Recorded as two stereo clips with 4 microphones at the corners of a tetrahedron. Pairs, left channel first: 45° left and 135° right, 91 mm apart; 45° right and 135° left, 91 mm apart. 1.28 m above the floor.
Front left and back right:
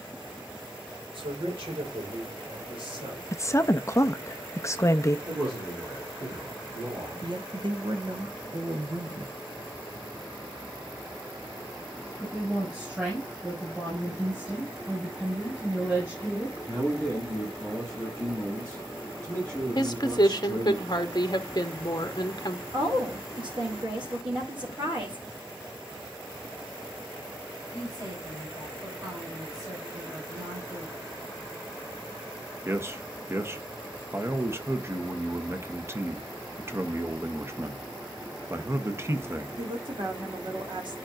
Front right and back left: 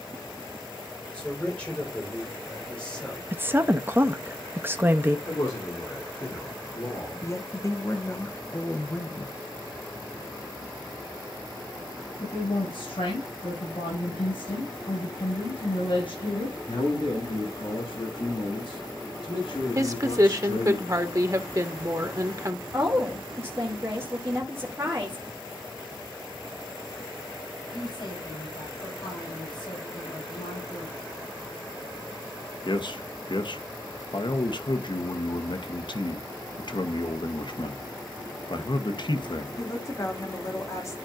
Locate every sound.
1.1 s a man speaking: 120° right, 4 m
3.3 s a woman speaking: 85° left, 0.6 m
5.3 s a man speaking: 100° right, 3.5 m
7.2 s a woman speaking: 105° right, 0.9 m
12.2 s a woman speaking: 65° right, 6 m
16.6 s a man speaking: 75° right, 8 m
19.8 s a woman speaking: 85° left, 1.1 m
22.7 s a woman speaking: 165° right, 2.5 m
27.7 s a woman speaking: 85° right, 5.5 m
32.6 s a man speaking: 75° right, 1.0 m
39.6 s a woman speaking: 105° right, 2 m